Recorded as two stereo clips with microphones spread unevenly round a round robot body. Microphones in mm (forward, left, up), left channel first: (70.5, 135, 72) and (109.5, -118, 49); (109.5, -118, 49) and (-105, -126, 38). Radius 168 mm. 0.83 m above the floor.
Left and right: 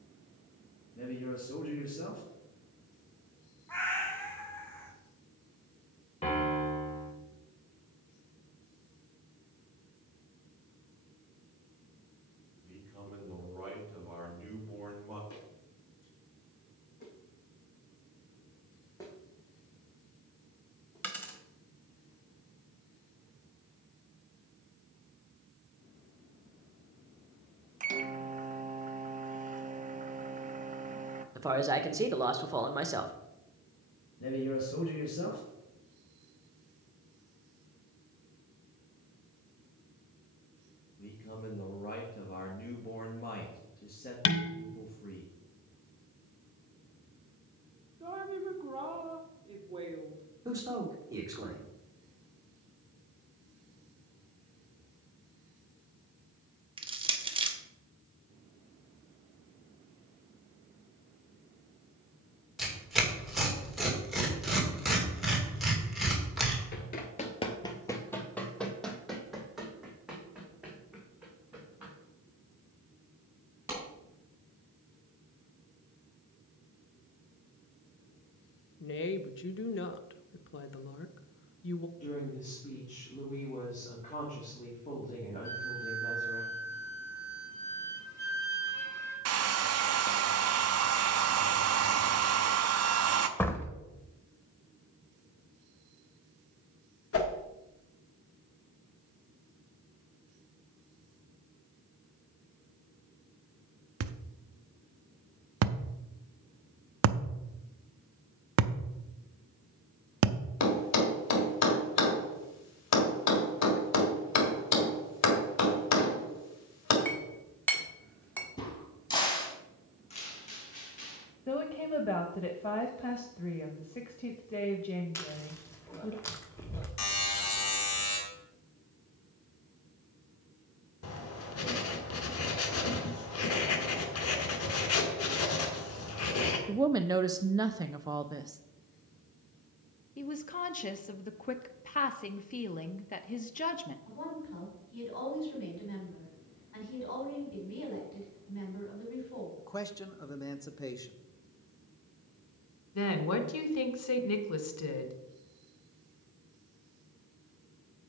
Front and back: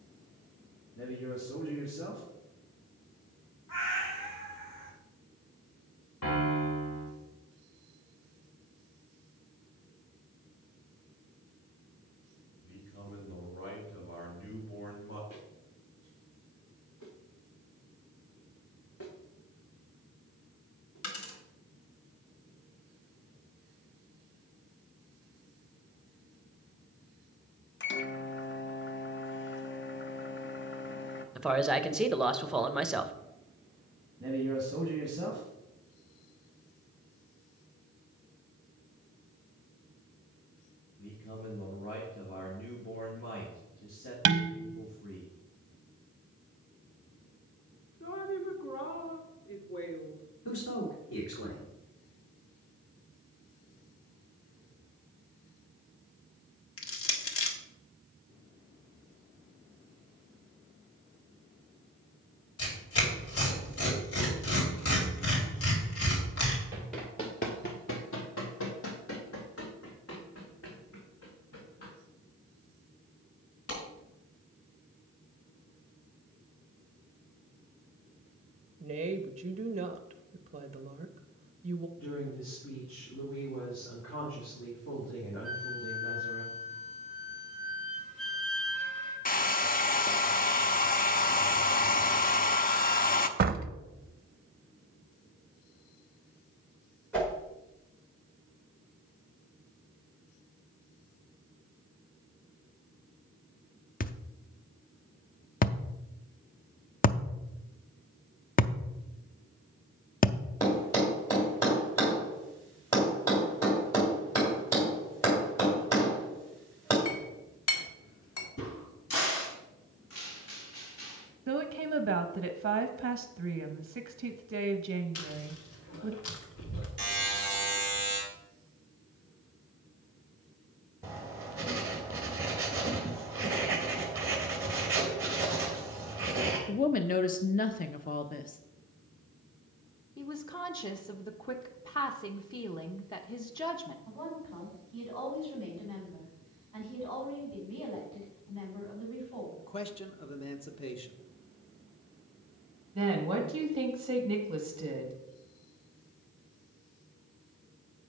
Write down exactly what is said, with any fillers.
Maybe you're a soldier yourself? We come in the right of our newborn mother. As far as I can see, the lost will fall on myself. Maybe you're a soldier yourself? We come in the right of our newborn might to set the people free. Darby McGraw, it wailed. Who spoke? He exclaimed. Nay, but you do not, replied the lark. You will. During this speech, Louis was unconsciously folding and unfolding Mazarin. So it came about that at five past three on the sixteenth day of January, with the woman noticed nothing of all this. He was conscious of the quick passing feeling that his judgment. Of one club he had always remained a member, and he had already been re-elected a member of the Reform. Question of emancipation. Then what do you think Saint Nicholas did?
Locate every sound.
0.9 s a man speaking: 40° left, 2 m
3.7 s a cat meowing: 20° left, 3 m
6.2 s a piano: 35° left, 2.5 m
12.6 s a man speaking: 5° left, 4 m
15.3 s footsteps: 75° left, 3 m; by 21.1 s 5° left, 4.5 m
21.0 s a dropped coin: 15° left, 1.8 m
27.8 s a microwave: 25° right, 0.8 m
31.4 s a man speaking: 105° right, 0.8 m
34.2 s a man speaking: 115° left, 1.5 m
41.0 s a man speaking: 50° left, 1.5 m
44.2 s dishes clattering: 150° left, 0.7 m
48.0 s a woman speaking: 15° right, 2 m
50.5 s a man speaking: 5° right, 3 m
56.8 s crushing: 10° right, 1.2 m
62.6 s tearing paper: 5° left, 3 m
66.7 s running footsteps: 110° left, 1.0 m; by 71.9 s 5° left, 5.5 m
73.7 s a clap: straight ahead, 4.5 m
78.8 s a woman speaking: 135° left, 0.6 m
82.0 s a woman speaking: 35° left, 2.5 m
85.4 s a flute: 20° left, 3 m
89.2 s a hair dryer: 50° right, 0.8 m
93.4 s a door slam: 175° right, 0.6 m
97.1 s a whoosh: 90° left, 1.3 m
104.0 s a thud: 50° right, 0.6 m
110.6 s a thud: 85° left, 1.7 m
117.0 s a clink: 15° left, 1.8 m
118.6 s a crack: 30° left, 1.6 m
120.1 s footsteps: 35° left, 3.5 m; by 121.2 s 45° left, 5 m
121.5 s a woman speaking: 165° left, 0.6 m
125.2 s chewing: 20° left, 1.4 m
127.0 s a buzzer: 110° left, 2.5 m
131.0 s writing: 105° left, 1.1 m
136.7 s a woman speaking: 20° right, 0.5 m
140.2 s a woman speaking: 60° left, 0.8 m
144.1 s a woman speaking: 75° left, 4 m
149.6 s a man speaking: 25° left, 0.7 m
152.9 s a woman speaking: 115° left, 1.1 m